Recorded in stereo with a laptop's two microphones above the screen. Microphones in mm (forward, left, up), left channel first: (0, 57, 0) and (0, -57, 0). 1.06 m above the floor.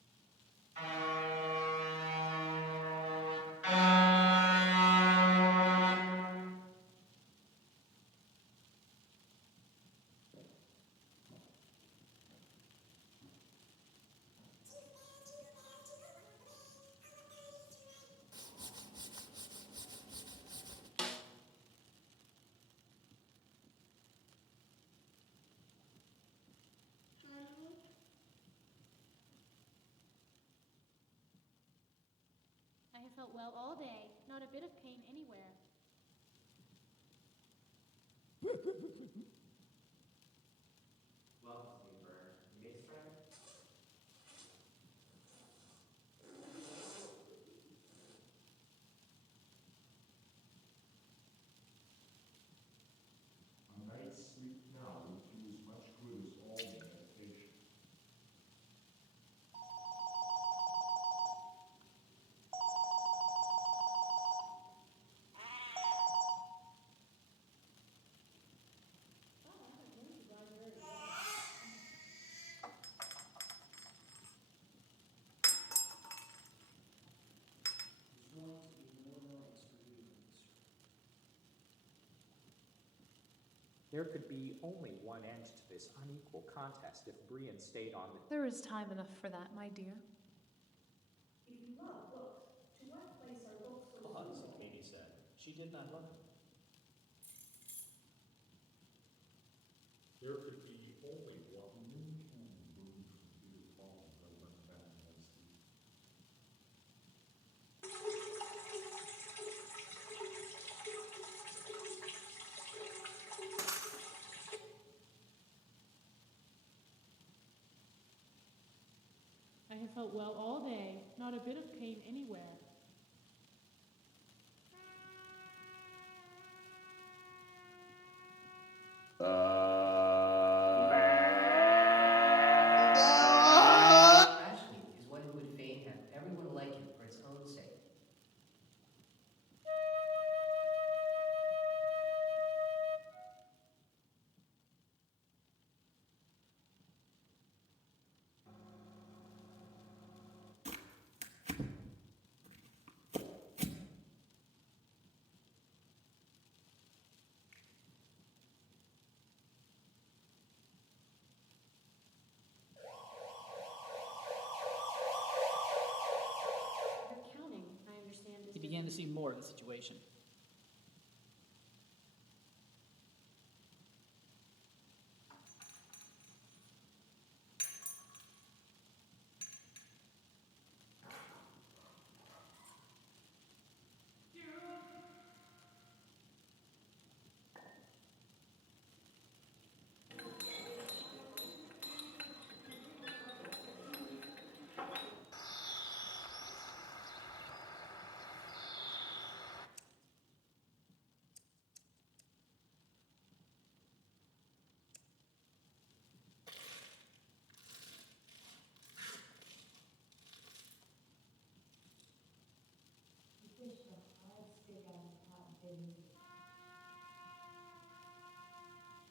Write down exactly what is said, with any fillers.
I have felt well all day, not a bit of pain anywhere. Welcome, Sleeper. You made friend? A night's sleep now will do as much good as all the meditation. There could be only one end to this unequal contest if Brian stayed on the... There is time enough for that, my dear. If you love books, to what place are books so Cause, Katie said. She did not love them. There could be only one. I have felt well all day, not a bit of pain anywhere. Uh... Ashley is one who would fain have everyone like him for its own sake. He began to see more of the situation.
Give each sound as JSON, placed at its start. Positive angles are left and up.
{"t": 0.8, "sound": "a car horn", "side_deg": -85, "distance_m": 5.5}
{"t": 3.6, "sound": "a car horn", "side_deg": -10, "distance_m": 6.5}
{"t": 10.3, "sound": "footsteps", "side_deg": 35, "distance_m": 7.5}
{"t": 14.6, "sound": "singing", "side_deg": -80, "distance_m": 5.5}
{"t": 18.3, "sound": "a whoosh", "side_deg": -35, "distance_m": 0.9}
{"t": 21.0, "sound": "a snare drum", "side_deg": 5, "distance_m": 0.7}
{"t": 27.2, "sound": "a child speaking", "side_deg": 55, "distance_m": 1.8}
{"t": 32.9, "sound": "a woman speaking", "side_deg": -60, "distance_m": 1.3}
{"t": 38.4, "sound": "laughter", "side_deg": 55, "distance_m": 0.6}
{"t": 41.4, "sound": "a man speaking", "side_deg": 0, "distance_m": 9.0}
{"t": 43.3, "sound": "a zipper", "side_deg": -45, "distance_m": 2.5}
{"t": 47.2, "sound": "laughter", "side_deg": 0, "distance_m": 8.5}
{"t": 53.7, "sound": "a man speaking", "side_deg": 30, "distance_m": 10.0}
{"t": 56.6, "sound": "a splash", "side_deg": 30, "distance_m": 0.6}
{"t": 59.5, "sound": "a phone ringing", "side_deg": -55, "distance_m": 1.2}
{"t": 65.3, "sound": "a cat meowing", "side_deg": -55, "distance_m": 1.0}
{"t": 69.4, "sound": "a woman speaking", "side_deg": -50, "distance_m": 2.5}
{"t": 70.8, "sound": "a baby crying", "side_deg": 25, "distance_m": 7.0}
{"t": 72.6, "sound": "a doorbell", "side_deg": 25, "distance_m": 0.5}
{"t": 78.1, "sound": "a man speaking", "side_deg": 40, "distance_m": 8.5}
{"t": 83.9, "sound": "a man speaking", "side_deg": -25, "distance_m": 0.9}
{"t": 88.3, "sound": "a woman speaking", "side_deg": -5, "distance_m": 0.7}
{"t": 91.5, "sound": "a woman speaking", "side_deg": 20, "distance_m": 6.5}
{"t": 94.0, "sound": "a man speaking", "side_deg": -55, "distance_m": 2.5}
{"t": 97.2, "sound": "keys jangling", "side_deg": 15, "distance_m": 2.0}
{"t": 100.2, "sound": "a man speaking", "side_deg": 45, "distance_m": 3.0}
{"t": 101.7, "sound": "a man speaking", "side_deg": -85, "distance_m": 3.5}
{"t": 107.8, "sound": "dripping", "side_deg": 20, "distance_m": 1.0}
{"t": 113.6, "sound": "breaking glass", "side_deg": -25, "distance_m": 0.8}
{"t": 119.7, "sound": "a woman speaking", "side_deg": -70, "distance_m": 0.8}
{"t": 124.7, "sound": "a trumpet", "side_deg": -65, "distance_m": 1.8}
{"t": 129.2, "sound": "a scream", "side_deg": 30, "distance_m": 0.5}
{"t": 134.4, "sound": "a man speaking", "side_deg": -5, "distance_m": 4.0}
{"t": 139.7, "sound": "a flute", "side_deg": -60, "distance_m": 0.7}
{"t": 143.1, "sound": "a flute", "side_deg": 20, "distance_m": 7.5}
{"t": 148.4, "sound": "a microwave", "side_deg": 30, "distance_m": 1.0}
{"t": 150.7, "sound": "tearing paper", "side_deg": -75, "distance_m": 1.0}
{"t": 157.5, "sound": "a finger snap", "side_deg": 15, "distance_m": 2.5}
{"t": 162.8, "sound": "a siren", "side_deg": 40, "distance_m": 9.5}
{"t": 167.0, "sound": "a woman speaking", "side_deg": -70, "distance_m": 2.5}
{"t": 168.6, "sound": "a man speaking", "side_deg": -60, "distance_m": 0.7}
{"t": 175.3, "sound": "a doorbell", "side_deg": 40, "distance_m": 1.9}
{"t": 181.0, "sound": "scissors", "side_deg": 30, "distance_m": 7.5}
{"t": 182.5, "sound": "a squeak", "side_deg": -45, "distance_m": 4.5}
{"t": 184.3, "sound": "singing", "side_deg": 0, "distance_m": 7.5}
{"t": 187.6, "sound": "a clink", "side_deg": -65, "distance_m": 5.5}
{"t": 190.1, "sound": "a clink", "side_deg": -15, "distance_m": 1.2}
{"t": 195.3, "sound": "a bird", "side_deg": 35, "distance_m": 0.8}
{"t": 199.8, "sound": "scissors", "side_deg": 5, "distance_m": 0.8}
{"t": 206.5, "sound": "crushing", "side_deg": -35, "distance_m": 1.7}
{"t": 213.4, "sound": "a woman speaking", "side_deg": -10, "distance_m": 9.0}
{"t": 216.1, "sound": "a trumpet", "side_deg": 35, "distance_m": 3.5}